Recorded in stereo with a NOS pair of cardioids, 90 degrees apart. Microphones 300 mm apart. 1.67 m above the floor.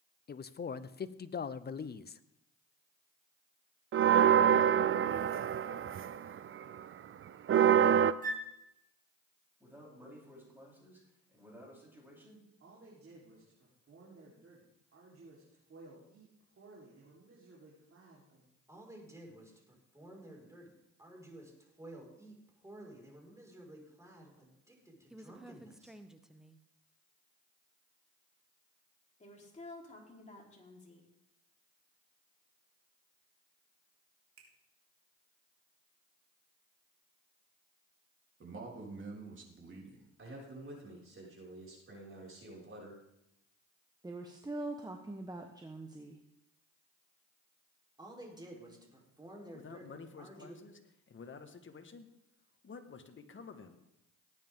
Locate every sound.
0.3 s a man speaking: 30° left, 0.7 m
3.9 s a bell: 40° right, 0.5 m
8.2 s a flute: 25° right, 1.9 m
9.6 s a man speaking: 5° right, 9 m
12.6 s a man speaking: 45° right, 4 m
18.7 s a man speaking: 10° right, 5.5 m
25.1 s a woman speaking: straight ahead, 0.9 m
29.2 s a woman speaking: 25° left, 4 m
34.4 s a finger snap: 65° right, 3.5 m
38.4 s a man speaking: 40° right, 3.5 m
40.2 s a man speaking: 40° right, 5.5 m
44.0 s a woman speaking: 15° right, 1.2 m
48.0 s a man speaking: 15° right, 4 m
49.5 s a man speaking: 40° left, 1.7 m